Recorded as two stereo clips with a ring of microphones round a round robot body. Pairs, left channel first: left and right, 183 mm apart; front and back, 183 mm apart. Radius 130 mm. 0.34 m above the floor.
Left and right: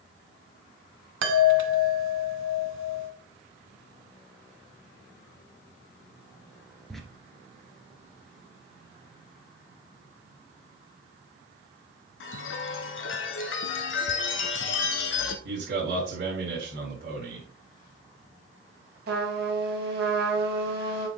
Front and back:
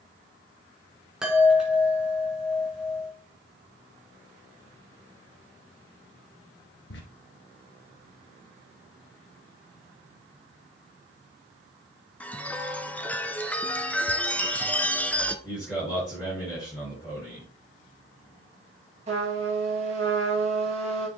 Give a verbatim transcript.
He's got lots of ammunition on the pony.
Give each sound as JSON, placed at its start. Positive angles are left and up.
{"t": 1.2, "sound": "a chime", "azimuth_deg": -95, "distance_m": 1.1}
{"t": 6.9, "sound": "a squeak", "azimuth_deg": 0, "distance_m": 2.5}
{"t": 12.2, "sound": "a chime", "azimuth_deg": 85, "distance_m": 1.2}
{"t": 15.4, "sound": "a man speaking", "azimuth_deg": -75, "distance_m": 4.0}
{"t": 19.1, "sound": "a trumpet", "azimuth_deg": -120, "distance_m": 2.5}